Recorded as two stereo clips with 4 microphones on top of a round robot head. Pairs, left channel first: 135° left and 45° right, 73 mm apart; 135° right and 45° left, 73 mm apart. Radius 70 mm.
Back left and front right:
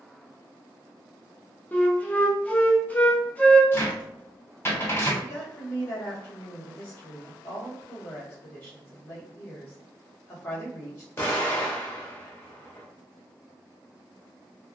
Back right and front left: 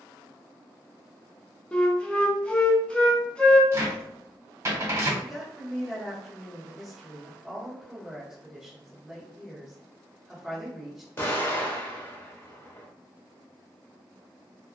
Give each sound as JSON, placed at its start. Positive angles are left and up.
{"t": 1.7, "sound": "a flute", "azimuth_deg": 170, "distance_m": 0.7}
{"t": 3.7, "sound": "a cupboard door", "azimuth_deg": 85, "distance_m": 1.6}
{"t": 5.2, "sound": "a woman speaking", "azimuth_deg": 110, "distance_m": 1.2}
{"t": 11.2, "sound": "an explosion", "azimuth_deg": 180, "distance_m": 1.3}